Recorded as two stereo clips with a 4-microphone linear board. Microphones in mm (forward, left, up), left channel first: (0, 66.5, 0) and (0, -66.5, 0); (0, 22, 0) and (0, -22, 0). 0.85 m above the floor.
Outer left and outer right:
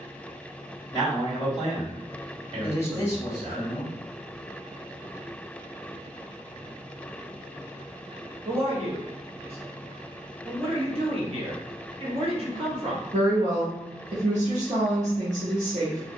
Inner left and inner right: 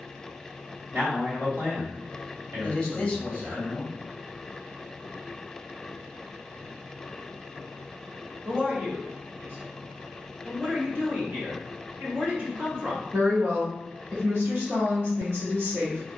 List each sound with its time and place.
0.9 s a man speaking: 50° right (ahead or behind), 1.9 m
2.6 s a man speaking: 20° left (ahead or behind), 0.8 m
8.4 s a man speaking: 45° right (ahead or behind), 1.1 m
13.1 s a woman speaking: 60° right (ahead or behind), 0.8 m